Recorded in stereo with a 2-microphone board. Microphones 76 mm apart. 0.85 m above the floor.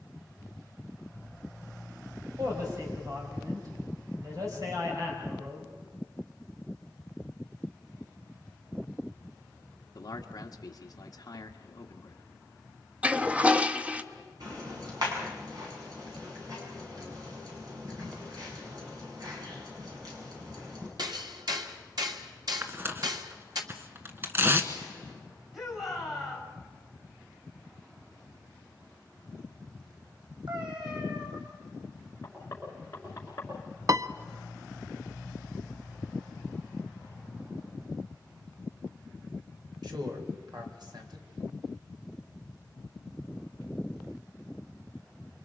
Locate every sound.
2.4 s a woman speaking: 50° right (ahead or behind), 4.5 m
9.9 s a man speaking: 50° left (ahead or behind), 1.5 m
13.0 s a toilet flushing: 15° right (ahead or behind), 0.6 m
14.4 s ticking: 60° right (ahead or behind), 6 m
21.0 s hammering: 65° right (ahead or behind), 1.7 m
22.6 s tearing paper: 30° right (ahead or behind), 1.5 m
25.5 s a shout: 5° right (ahead or behind), 4 m
30.5 s a cat meowing: 70° right (ahead or behind), 4 m
32.2 s knocking: 30° left (ahead or behind), 6.5 m
33.9 s a piano: 50° right (ahead or behind), 0.5 m
39.8 s a man speaking: 70° right (ahead or behind), 3 m